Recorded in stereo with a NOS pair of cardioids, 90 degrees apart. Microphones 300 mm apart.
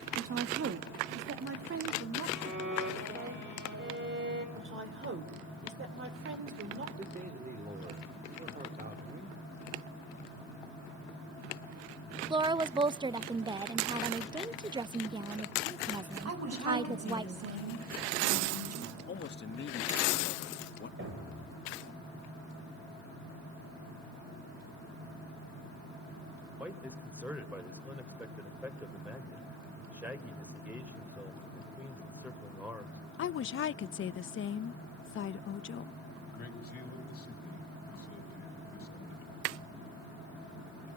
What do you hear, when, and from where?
0.2 s a woman speaking: 50° right, 1.6 m; by 3.3 s 45° right, 3.5 m
2.3 s a violin: 35° right, 7.5 m
4.5 s a woman speaking: 45° right, 4.5 m
7.0 s a man speaking: 25° right, 3 m
12.3 s a woman speaking: 15° right, 0.6 m
16.2 s a woman speaking: 55° right, 7.5 m
19.1 s a man speaking: 35° left, 1.3 m
21.0 s a thud: 40° right, 10 m
26.6 s a man speaking: 5° right, 3.5 m
33.2 s a woman speaking: 45° left, 0.7 m
36.3 s a man speaking: 30° left, 5.5 m